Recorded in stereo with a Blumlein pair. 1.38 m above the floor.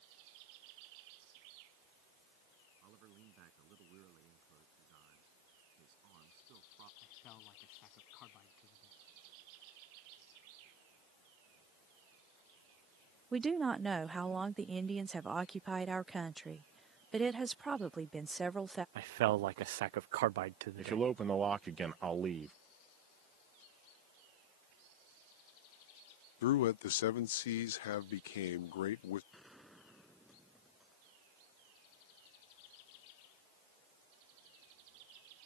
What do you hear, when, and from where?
2.8 s a man speaking: 40° right; by 6.9 s 45° right
7.0 s a man speaking: 35° left
13.3 s a woman speaking: 15° right
18.9 s a man speaking: 55° right
20.8 s a man speaking: 20° right
26.4 s a man speaking: 55° left
29.3 s a gunshot: 5° right